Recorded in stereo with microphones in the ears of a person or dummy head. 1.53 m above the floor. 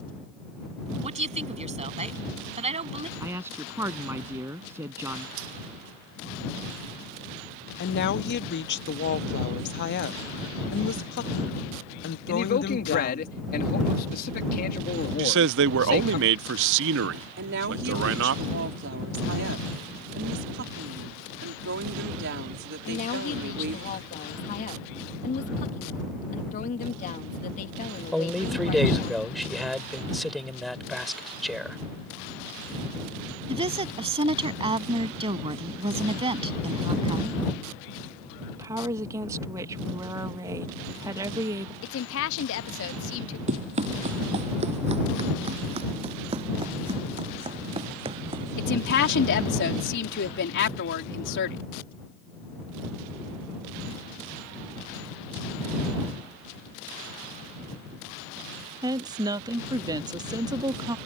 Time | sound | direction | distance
1.0 | a woman speaking | 35° right (ahead or behind) | ?
3.2 | a man speaking | 15° right (ahead or behind) | ?
5.4 | keys jangling | 80° right | ?
7.8 | a woman speaking | 60° left (ahead or behind) | ?
12.3 | a man speaking | 50° left (ahead or behind) | ?
15.2 | a man speaking | 70° right (ahead or behind) | ?
17.4 | a woman speaking | 65° right (ahead or behind) | ?
22.9 | a woman speaking | 45° left (ahead or behind) | ?
28.1 | a man speaking | centre (ahead or behind) | ?
33.5 | a woman speaking | 25° right (ahead or behind) | ?
38.6 | a woman speaking | 20° right (ahead or behind) | ?
41.8 | a woman speaking | 70° left (ahead or behind) | ?
43.5 | running footsteps | 35° right (ahead or behind) | ?
48.6 | a woman speaking | 65° left (ahead or behind) | ?
58.8 | a woman speaking | 15° right (ahead or behind) | ?